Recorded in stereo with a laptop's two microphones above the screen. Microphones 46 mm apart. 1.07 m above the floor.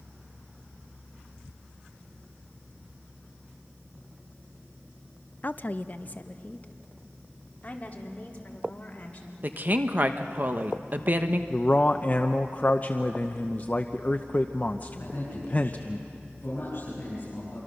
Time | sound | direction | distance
5.4 | a woman speaking | 40° left (ahead or behind) | 0.6 m
9.4 | a woman speaking | 40° right (ahead or behind) | 1.1 m
11.5 | a man speaking | 35° left (ahead or behind) | 0.8 m
15.0 | a man speaking | 55° left (ahead or behind) | 8 m